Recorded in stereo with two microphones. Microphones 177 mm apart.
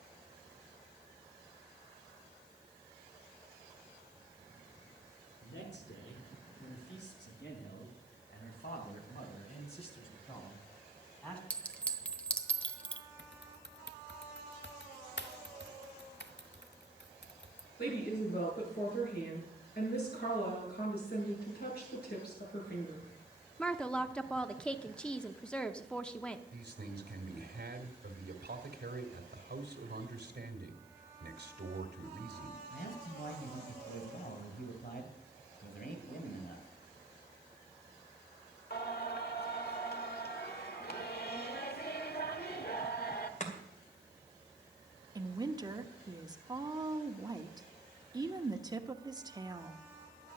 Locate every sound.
5.4 s a man speaking: 80° left, 5.5 m; by 11.4 s 5° left (ahead or behind), 3.5 m
11.5 s a clink: 10° left (ahead or behind), 1.1 m
13.2 s typing on a keyboard: 70° left (ahead or behind), 0.8 m
17.8 s a woman speaking: 60° left (ahead or behind), 9 m
23.6 s a woman speaking: 5° left (ahead or behind), 0.7 m
26.5 s a man speaking: 65° right (ahead or behind), 1.8 m
32.7 s a man speaking: 55° left (ahead or behind), 4 m
38.7 s singing: 60° left (ahead or behind), 1.2 m
43.4 s chopping: 40° left (ahead or behind), 2.5 m
45.1 s a woman speaking: 20° right (ahead or behind), 0.9 m